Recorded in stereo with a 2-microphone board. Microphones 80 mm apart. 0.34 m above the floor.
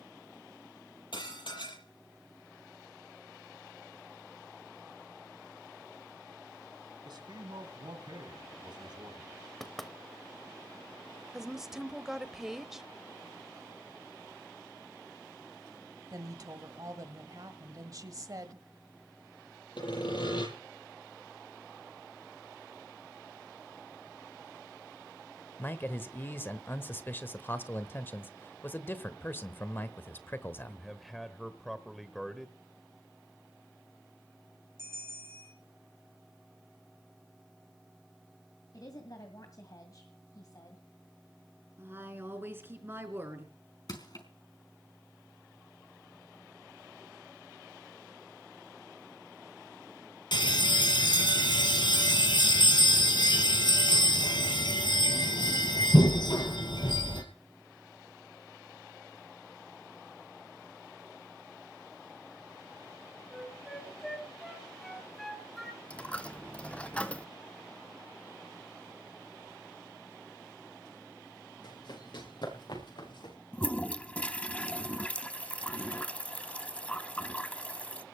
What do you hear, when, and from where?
1.1 s dishes clattering: 80° left, 7.5 m
7.0 s a man speaking: 65° right (ahead or behind), 2.5 m
9.6 s knocking: centre (ahead or behind), 1.0 m
11.3 s a woman speaking: 5° right (ahead or behind), 1.2 m
16.1 s a woman speaking: 50° right (ahead or behind), 1.6 m
19.8 s sawing: 80° left, 10 m
25.6 s a man speaking: 30° left (ahead or behind), 1.0 m
30.7 s a man speaking: centre (ahead or behind), 1.0 m
34.8 s a bell: 30° right (ahead or behind), 3.5 m
38.7 s a woman speaking: 55° left (ahead or behind), 1.8 m
41.8 s a woman speaking: 30° right (ahead or behind), 4 m
43.9 s crushing: 55° left (ahead or behind), 4 m
50.3 s a bell: 70° left (ahead or behind), 2 m
63.3 s a flute: centre (ahead or behind), 4.5 m
65.9 s a dropped coin: 15° left (ahead or behind), 1.0 m
71.6 s running footsteps: 65° left (ahead or behind), 6 m; by 73.4 s 70° left (ahead or behind), 6.5 m
73.5 s a toilet flushing: 15° left (ahead or behind), 0.7 m